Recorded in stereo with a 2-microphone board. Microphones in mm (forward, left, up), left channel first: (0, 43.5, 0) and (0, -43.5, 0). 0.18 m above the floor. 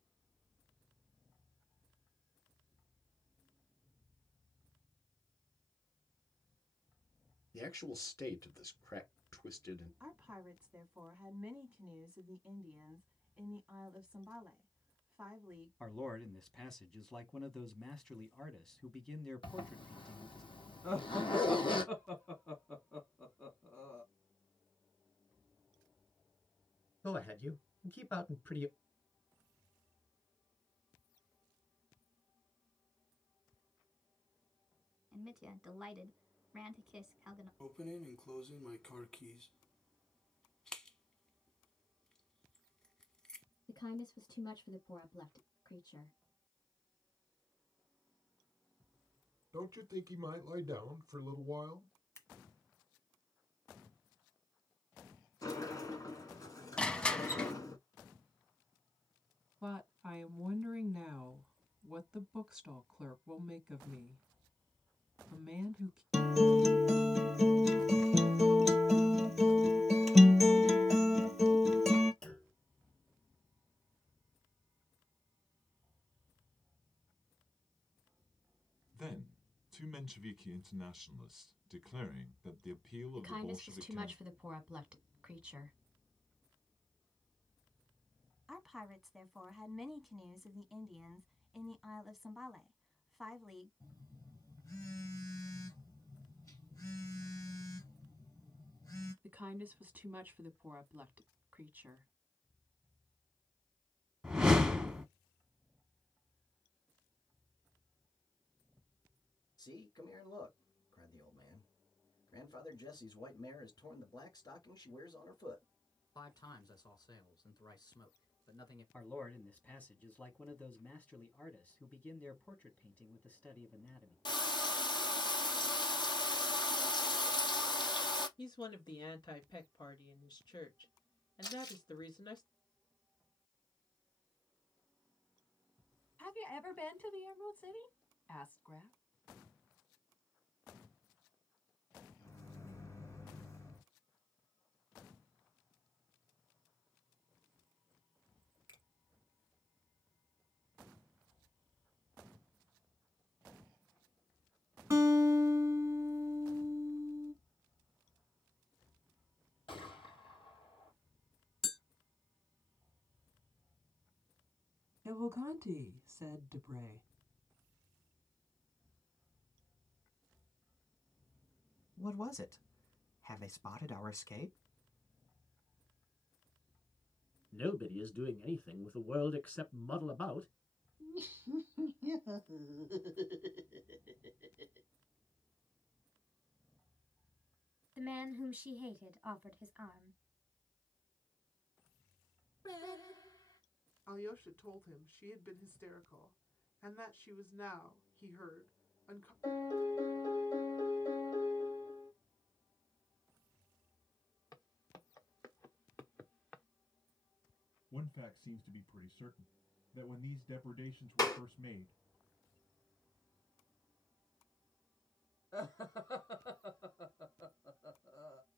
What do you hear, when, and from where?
7.5 s a man speaking: 40° left (ahead or behind), 2 m
10.0 s a woman speaking: 15° right (ahead or behind), 1.2 m
15.8 s a man speaking: 5° left (ahead or behind), 1.0 m
19.4 s a zipper: 85° left, 1.5 m
20.8 s laughter: 15° left (ahead or behind), 1.4 m
27.0 s a man speaking: 25° left (ahead or behind), 1.7 m
35.1 s a woman speaking: 5° right (ahead or behind), 1.6 m
37.6 s keys jangling: 5° left (ahead or behind), 0.8 m
43.7 s a woman speaking: 55° left (ahead or behind), 2 m
49.5 s a man speaking: 35° right (ahead or behind), 1.4 m
52.1 s scissors: 30° left (ahead or behind), 1.6 m
55.4 s a sliding door: 45° left (ahead or behind), 1.1 m
56.8 s crushing: 10° left (ahead or behind), 0.6 m
59.6 s a woman speaking: 5° right (ahead or behind), 1.7 m
66.1 s a guitar: centre (ahead or behind), 1.3 m
72.2 s a clunk: 5° left (ahead or behind), 1.1 m
78.9 s a man speaking: 5° right (ahead or behind), 1.3 m
83.2 s a woman speaking: 10° right (ahead or behind), 1.6 m
88.5 s a woman speaking: centre (ahead or behind), 1.1 m
93.8 s a phone buzzing: 40° left (ahead or behind), 2.5 m
99.2 s a woman speaking: 20° right (ahead or behind), 1.1 m
104.2 s a whoosh: 10° right (ahead or behind), 0.8 m
109.6 s a man speaking: 50° left (ahead or behind), 2.5 m
116.2 s a man speaking: 55° left (ahead or behind), 2 m
118.9 s a man speaking: 20° left (ahead or behind), 1.6 m
124.2 s frying: 65° left (ahead or behind), 2.0 m
128.4 s a woman speaking: 60° left (ahead or behind), 2 m
131.4 s crumpling: 50° left (ahead or behind), 2.5 m
136.2 s a woman speaking: 20° left (ahead or behind), 1.0 m
142.2 s a microwave: 35° left (ahead or behind), 1.7 m
148.7 s a finger snap: 60° left (ahead or behind), 2.0 m
154.9 s a guitar: 35° right (ahead or behind), 1.0 m
159.7 s a gunshot: 80° left, 2.5 m
161.6 s tapping: 5° left (ahead or behind), 1.7 m
165.1 s a woman speaking: 30° right (ahead or behind), 1.3 m
172.0 s a man speaking: 35° left (ahead or behind), 1.2 m
177.5 s a man speaking: 15° left (ahead or behind), 1.8 m
181.0 s laughter: 25° right (ahead or behind), 1.3 m
188.0 s a woman speaking: 15° right (ahead or behind), 1.0 m
192.7 s singing: 50° left (ahead or behind), 1.1 m
194.1 s a woman speaking: 25° left (ahead or behind), 1.6 m
199.4 s a piano: 40° left (ahead or behind), 2 m
204.5 s footsteps: 45° left (ahead or behind), 1.6 m; by 206.7 s 10° left (ahead or behind), 0.8 m
207.9 s a man speaking: 65° left (ahead or behind), 3 m
211.2 s a clap: 45° left (ahead or behind), 1.9 m
215.5 s laughter: 40° left (ahead or behind), 2 m